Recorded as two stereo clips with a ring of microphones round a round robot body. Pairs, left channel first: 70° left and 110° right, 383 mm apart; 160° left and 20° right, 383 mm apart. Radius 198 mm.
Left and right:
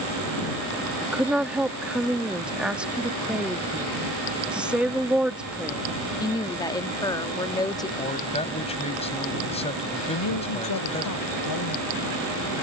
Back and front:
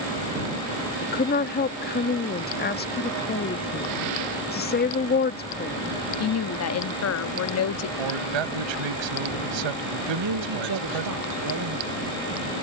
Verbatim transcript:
could not help coming in to ask you to pray with me, to say the Lord's Prayer. He knew that in her were no difficulties. That which makes you acceptable. The news each other's thoughts.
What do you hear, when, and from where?
1.0 s a woman speaking: 165° left
6.2 s a woman speaking: 140° left
8.0 s a man speaking: 5° right
10.1 s a man speaking: 25° left